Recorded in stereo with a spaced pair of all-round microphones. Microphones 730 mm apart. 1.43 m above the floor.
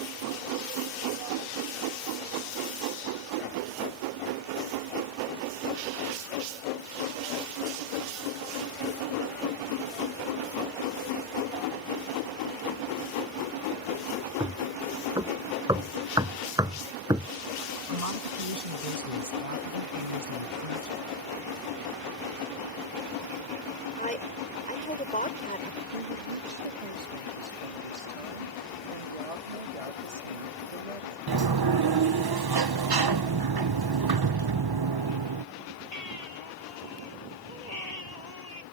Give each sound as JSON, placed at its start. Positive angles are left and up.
{"t": 14.4, "sound": "knocking", "side_deg": -5}
{"t": 17.9, "sound": "a woman speaking", "side_deg": -55}
{"t": 24.0, "sound": "a woman speaking", "side_deg": 10}
{"t": 25.9, "sound": "a woman speaking", "side_deg": -65}
{"t": 31.3, "sound": "a sliding door", "side_deg": -35}
{"t": 35.9, "sound": "a baby crying", "side_deg": 60}